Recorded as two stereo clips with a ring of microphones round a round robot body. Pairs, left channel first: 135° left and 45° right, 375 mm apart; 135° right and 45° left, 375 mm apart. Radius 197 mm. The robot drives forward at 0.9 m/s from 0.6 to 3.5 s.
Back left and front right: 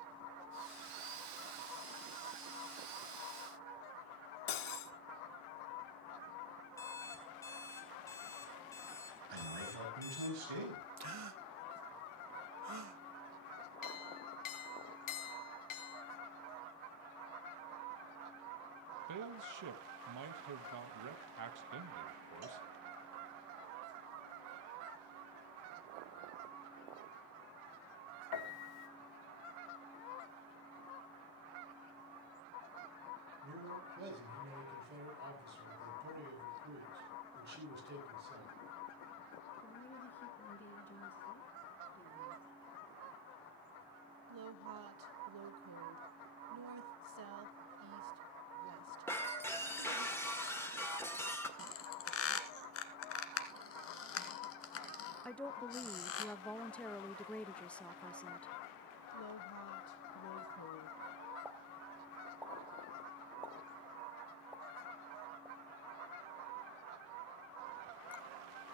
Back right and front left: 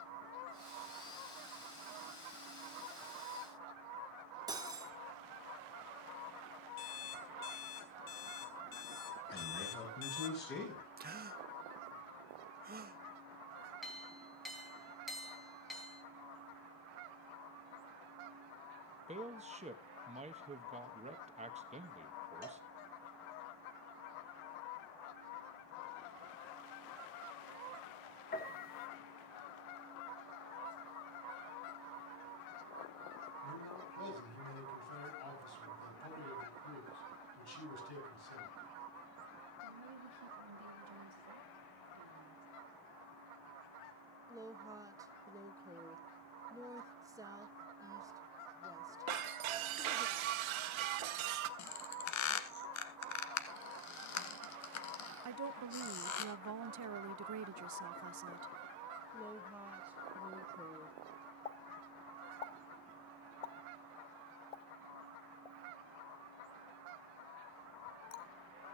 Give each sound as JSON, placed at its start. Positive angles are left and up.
{"t": 4.5, "sound": "cutlery clinking", "azimuth_deg": 125, "distance_m": 1.2}
{"t": 6.8, "sound": "an alarm clock", "azimuth_deg": -145, "distance_m": 1.9}
{"t": 9.3, "sound": "a man speaking", "azimuth_deg": -75, "distance_m": 6.0}
{"t": 11.0, "sound": "a gasp", "azimuth_deg": -15, "distance_m": 0.9}
{"t": 13.8, "sound": "a clink", "azimuth_deg": 135, "distance_m": 2.0}
{"t": 19.1, "sound": "a man speaking", "azimuth_deg": -25, "distance_m": 1.3}
{"t": 22.4, "sound": "a cowbell", "azimuth_deg": -90, "distance_m": 1.6}
{"t": 28.3, "sound": "a piano", "azimuth_deg": 160, "distance_m": 2.0}
{"t": 33.4, "sound": "a man speaking", "azimuth_deg": -110, "distance_m": 6.5}
{"t": 39.6, "sound": "a woman speaking", "azimuth_deg": 70, "distance_m": 2.0}
{"t": 44.3, "sound": "a woman speaking", "azimuth_deg": -35, "distance_m": 1.4}
{"t": 49.1, "sound": "breaking glass", "azimuth_deg": 50, "distance_m": 1.6}
{"t": 51.6, "sound": "a squeak", "azimuth_deg": -175, "distance_m": 1.2}
{"t": 55.2, "sound": "a woman speaking", "azimuth_deg": 50, "distance_m": 0.6}
{"t": 59.1, "sound": "a woman speaking", "azimuth_deg": 130, "distance_m": 1.5}
{"t": 61.5, "sound": "a pop", "azimuth_deg": -130, "distance_m": 1.1}